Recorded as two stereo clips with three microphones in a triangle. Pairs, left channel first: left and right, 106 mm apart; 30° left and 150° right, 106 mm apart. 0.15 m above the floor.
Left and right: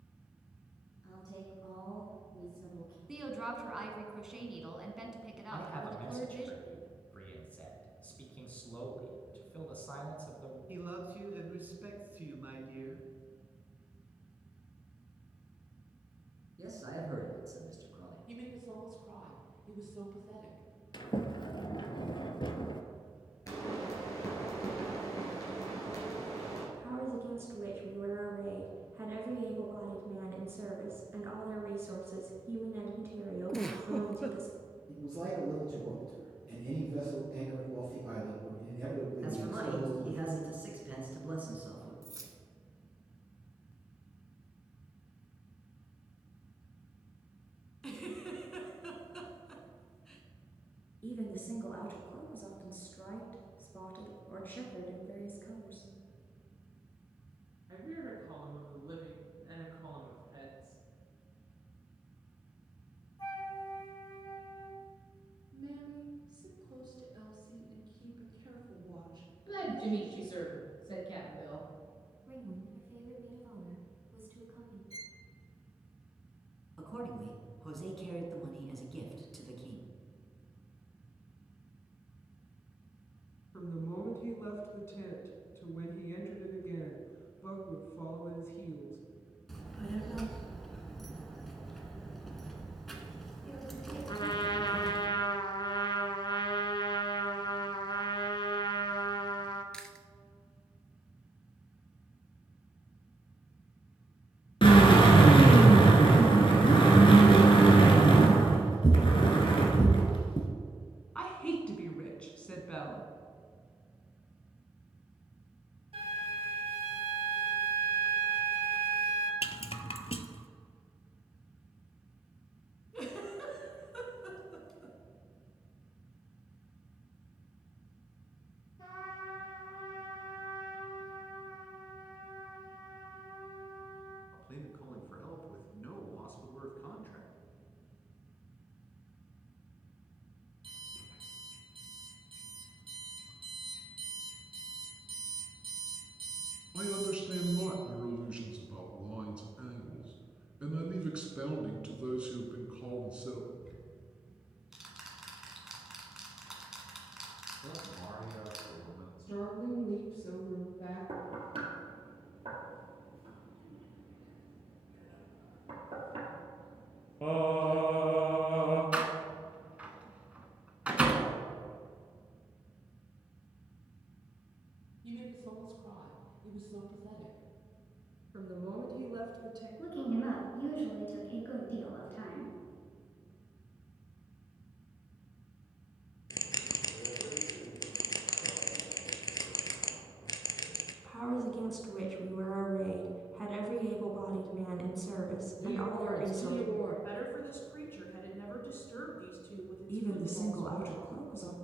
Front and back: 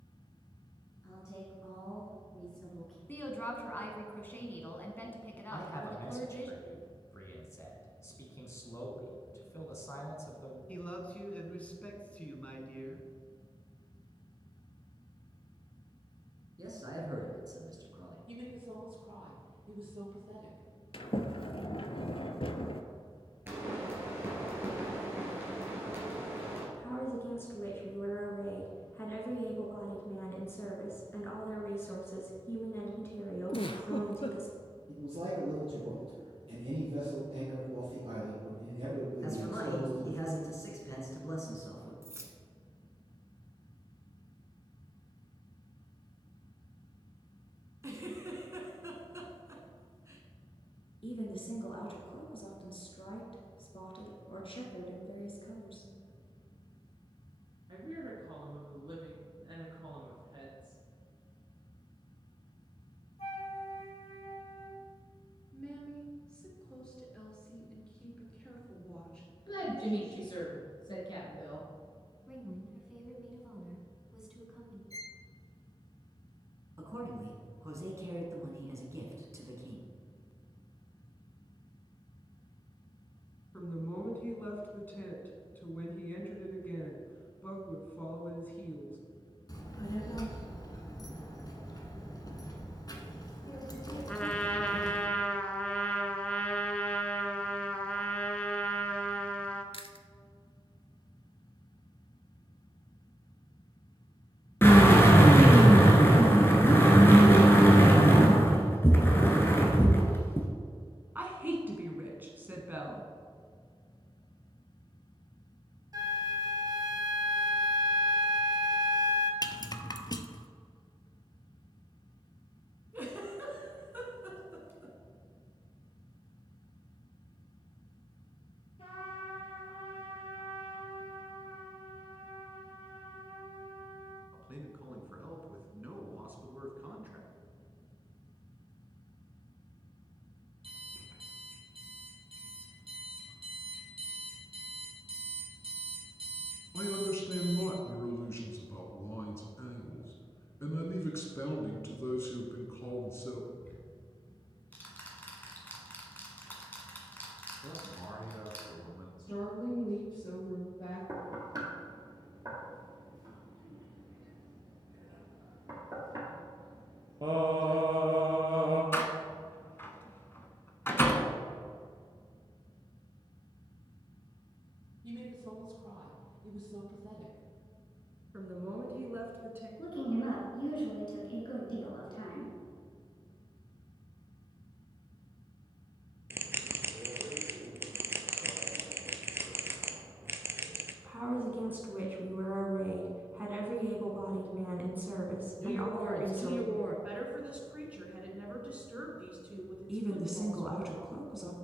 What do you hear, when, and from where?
1.0 s a woman speaking: 65° left, 1.9 m; by 3.0 s 115° left, 2 m
3.1 s a woman speaking: 10° right, 1.0 m
5.5 s a man speaking: 35° left, 1.2 m
10.7 s a man speaking: 35° right, 1.1 m
16.6 s a man speaking: 125° right, 1.7 m
18.3 s a woman speaking: 175° right, 3 m
20.9 s a sliding door: 55° left, 0.5 m
23.5 s a pop: 145° left, 2.5 m
26.7 s a woman speaking: 30° right, 2.5 m
33.5 s a giggle: 5° left, 0.7 m
34.9 s a man speaking: 170° right, 2.5 m
39.2 s a man speaking: 20° right, 2 m
42.0 s keys jangling: 105° right, 1.0 m
47.8 s a giggle: 170° left, 1.1 m
51.0 s a woman speaking: 25° left, 1.8 m
57.7 s a woman speaking: 130° right, 1.7 m
63.2 s a flute: 40° left, 2 m
65.5 s a woman speaking: 50° right, 3 m
69.5 s a woman speaking: 60° left, 2.5 m
72.3 s a woman speaking: 80° right, 1.6 m
74.9 s a violin: 80° left, 0.6 m
76.8 s a man speaking: straight behind, 1.7 m
83.5 s a woman speaking: 75° left, 1.4 m
89.5 s a child speaking: 5° left, 1.3 m
94.1 s a trumpet: 105° left, 0.6 m
99.7 s chewing: 10° left, 0.6 m
104.6 s a drill: 90° left, 1.4 m
111.2 s a woman speaking: 160° left, 1.1 m
115.9 s a flute: 95° right, 0.9 m
119.4 s a rattle: 75° left, 0.5 m
122.9 s a giggle: 170° left, 1.4 m
128.8 s a trumpet: 45° left, 1.9 m
134.3 s a man speaking: 150° left, 1.4 m
140.6 s an alarm clock: 125° right, 2 m
146.7 s a man speaking: 20° right, 1.2 m
153.6 s ticking: 10° right, 1.6 m
157.6 s a man speaking: 105° right, 1.9 m
159.2 s a woman speaking: 75° left, 3 m
161.1 s knocking: 100° right, 2.5 m
167.2 s singing: 165° left, 1.5 m
168.9 s a door slam: 20° right, 0.8 m
175.0 s a woman speaking: 105° right, 2 m
178.3 s a woman speaking: 90° right, 1.5 m
179.8 s a woman speaking: 30° left, 2 m
186.3 s a bell: 145° left, 0.5 m
191.0 s a woman speaking: straight behind, 1.5 m
195.6 s a man speaking: 95° left, 1.5 m
197.0 s a woman speaking: 140° left, 1.8 m
199.9 s a woman speaking: 125° left, 1.2 m